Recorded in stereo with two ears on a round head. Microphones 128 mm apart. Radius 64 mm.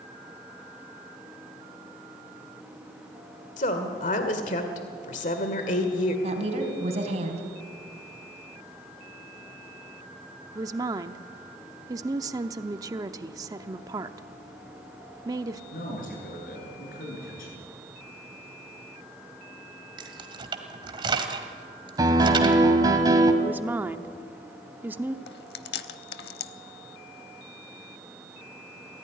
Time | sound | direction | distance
3.6 | a woman speaking | 55° left (ahead or behind) | 1.9 m
6.2 | a woman speaking | 45° right (ahead or behind) | 4 m
10.6 | a woman speaking | 25° right (ahead or behind) | 0.7 m
15.7 | a man speaking | 65° left (ahead or behind) | 9 m
20.0 | keys jangling | 35° right (ahead or behind) | 1.7 m
22.0 | a piano | 30° right (ahead or behind) | 2 m
23.4 | a woman speaking | 15° right (ahead or behind) | 0.7 m
25.3 | chewing | 80° left | 0.8 m